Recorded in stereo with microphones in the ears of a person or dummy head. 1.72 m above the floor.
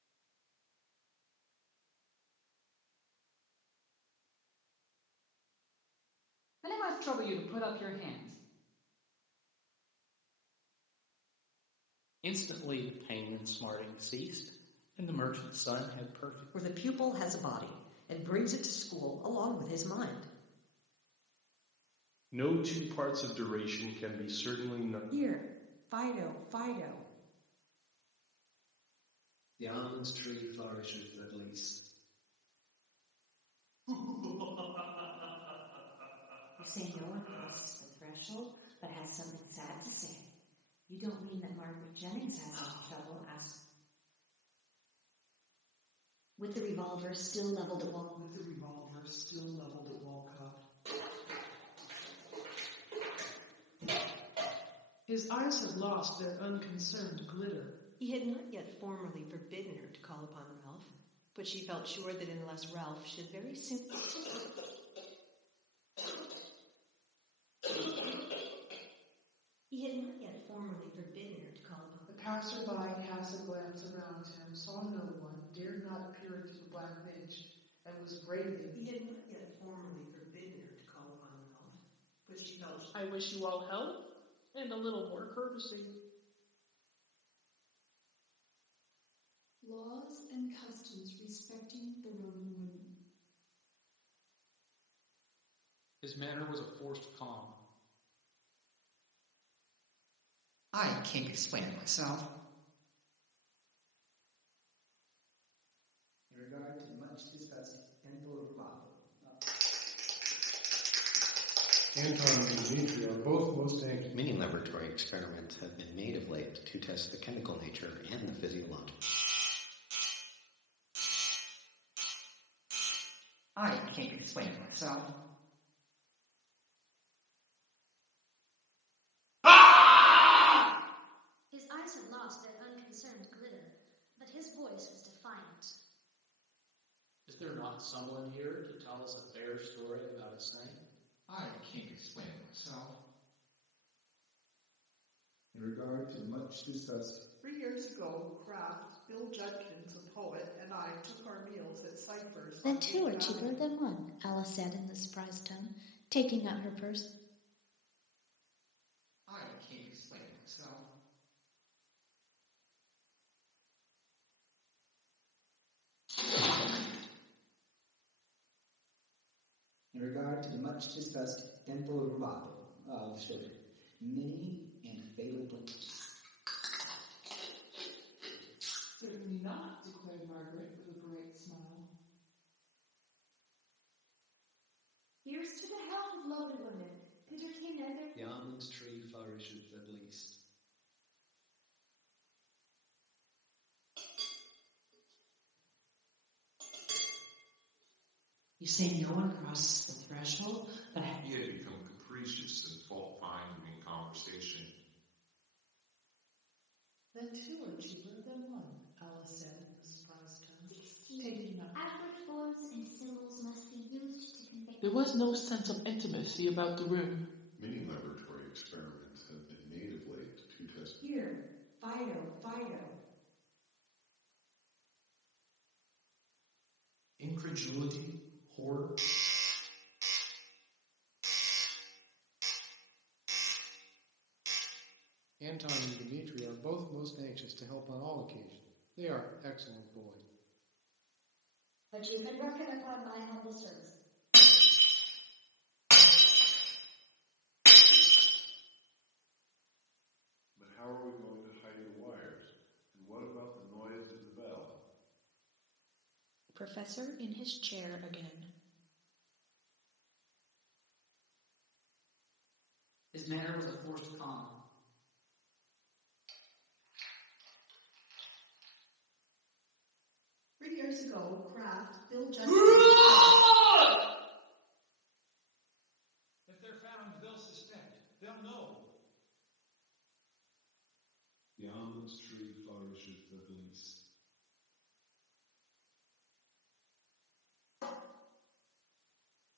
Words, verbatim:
And it must trouble you to put up your hands. Instantly the pain and smarting ceased, and the merchant's son had perfect... For the pupil has a body, and brings it to school along with his mind. No two parts of duration can be certainly known. Here, Fido, Fido. The almond tree flourishes at least. You say no one crosses the threshold, but has something sad to say. You don't mean that Margaret Jennings has any trouble as... With the revolver still leveled at Walcott. With the revolver still leveled at Walcott. His eyes had lost their unconcerned glitter. He had not yet formally forbidden her to call upon Ralph, but she felt sure that unless Ralph should very soon... He had not yet formally forbidden her to call upon... The passer-by cast a glance around him, saw no one, dared not appear into the black niche, and was bravely... He had not yet formally forbidden her to call upon Ralph, but she felt... I wish you all health, and a little more courtesy. Laws and customs respecting the Roman women. His manner was a forced calm. I can't explain it myself. In regard to the much discussed handful of Mafia. Anton and Dimitri are both most anxious. Many laboratory experiments have been made of late to test the chemical nature and the physiological. I can't explain it myself. His eyes had lost their unconcerned glitter, but his voice was defiant. Is there not someone here to tell us a fair story about a saint? I can't explain it myself. In regard to much discussed... Three years ago, Kraft, Bill Judkins, a poet, and I took our meals at Cypher's. Then two are cheaper than one, Alice said in a surprised tone, taking out her purse. I can't explain it myself. In regard to the much discussed temple rubato of sugar, many and favorable. Certainly not, declared Margaret with a bright smile. Here's to the health of lovely women. Peter T. Nether. The almond tree flourishes at least. You say no one crosses the threshold, but I... He had become capricious and fault-finding in conversation. Then two are cheaper than one, Alice said in a surprised tone. Taking up. Outward forms and symbols must be used to convey... There was no sense of intimacy about the room. Many laboratory experiments have been made of late to test... Here, Fido, Fido. Incredulity, horror... Anton and Dimitri are both most anxious to help on all occasions. They are excellent boys. But you can reckon upon my humble service. But how are we going to hide the wires? And what about the noise of the bell? The professor in his chair again. His manner was a forced calm. Three years ago, Kraft, Bill Judkins... If they're found, they'll suspect. They'll know. The almond tree flourishes at least.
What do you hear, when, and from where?
6.6 s a man speaking: 15° left (ahead or behind), 0.7 m
12.2 s a man speaking: 40° left (ahead or behind), 0.6 m
16.5 s a man speaking: 70° left (ahead or behind), 0.7 m
22.3 s a man speaking: centre (ahead or behind), 0.6 m
25.1 s a woman speaking: 60° right (ahead or behind), 0.7 m
29.6 s a man speaking: 70° left (ahead or behind), 3 m
33.9 s laughter: 75° right (ahead or behind), 2 m
36.6 s a woman speaking: 10° left (ahead or behind), 1.6 m
42.5 s whispering: 80° left, 2.0 m
46.4 s a woman speaking: 5° left (ahead or behind), 0.8 m
48.1 s a woman speaking: 65° left (ahead or behind), 1.3 m
50.9 s a rattle: 35° right (ahead or behind), 2.5 m
55.1 s a woman speaking: 65° left (ahead or behind), 0.9 m
58.0 s a woman speaking: centre (ahead or behind), 0.9 m
63.9 s a cough: 75° left (ahead or behind), 2.5 m
69.7 s a woman speaking: 35° right (ahead or behind), 1.1 m
72.1 s a woman speaking: 20° left (ahead or behind), 2 m
78.7 s a woman speaking: 55° left (ahead or behind), 3 m
82.9 s a woman speaking: 20° left (ahead or behind), 0.7 m
89.6 s a woman speaking: 45° left (ahead or behind), 1.3 m
96.0 s a man speaking: 25° left (ahead or behind), 0.9 m
100.7 s a man speaking: 75° right (ahead or behind), 0.9 m
106.3 s a man speaking: 50° right (ahead or behind), 1.9 m
109.4 s a clap: 45° right (ahead or behind), 1.4 m
112.0 s a man speaking: 45° right (ahead or behind), 1.2 m
114.1 s a man speaking: 50° left (ahead or behind), 0.8 m
119.0 s a doorbell: 60° right (ahead or behind), 1.5 m
123.6 s a man speaking: 10° right (ahead or behind), 1.4 m
129.4 s a scream: centre (ahead or behind), 0.7 m
131.5 s a woman speaking: 70° right (ahead or behind), 1.1 m
137.3 s a man speaking: 65° right (ahead or behind), 2 m
141.3 s a man speaking: 30° left (ahead or behind), 2.5 m
145.5 s a man speaking: 90° left, 1.2 m
147.4 s a woman speaking: 45° right (ahead or behind), 1.2 m
152.6 s a woman speaking: 50° left (ahead or behind), 0.5 m
159.3 s a man speaking: 50° right (ahead or behind), 2 m
166.1 s a splash: 25° left (ahead or behind), 0.6 m
169.9 s a man speaking: 75° right (ahead or behind), 3 m
175.7 s chewing: centre (ahead or behind), 1.6 m
178.9 s a woman speaking: 70° left (ahead or behind), 2 m
185.2 s a woman speaking: 70° right (ahead or behind), 3 m
188.2 s a man speaking: 5° left (ahead or behind), 1.2 m
194.0 s a clink: 20° right (ahead or behind), 1.9 m
198.6 s a woman speaking: 45° right (ahead or behind), 1.7 m
201.2 s a man speaking: 70° right (ahead or behind), 1.5 m
207.1 s a woman speaking: 40° right (ahead or behind), 1.3 m
210.7 s a woman speaking: 65° left (ahead or behind), 1.2 m
214.8 s a woman speaking: 30° left (ahead or behind), 0.6 m
217.6 s a man speaking: 60° left (ahead or behind), 3.5 m
221.0 s a woman speaking: 50° right (ahead or behind), 2.5 m
227.2 s a man speaking: 70° right (ahead or behind), 1.5 m
229.0 s a doorbell: 15° right (ahead or behind), 0.7 m
235.4 s a man speaking: 40° right (ahead or behind), 0.5 m
241.9 s a woman speaking: 30° right (ahead or behind), 1.6 m
244.3 s breaking glass: 20° left (ahead or behind), 2 m
250.6 s a man speaking: 20° left (ahead or behind), 1.9 m
256.5 s a woman speaking: 20° right (ahead or behind), 0.6 m
263.1 s a man speaking: 75° left (ahead or behind), 2.5 m
266.3 s chewing: 50° right (ahead or behind), 2 m
270.6 s a woman speaking: 70° right (ahead or behind), 3.5 m
272.4 s a shout: 75° right (ahead or behind), 1.3 m
276.5 s a man speaking: 35° left (ahead or behind), 1.5 m
281.6 s a man speaking: 45° left (ahead or behind), 3 m
287.8 s a cupboard door: 55° left (ahead or behind), 1.0 m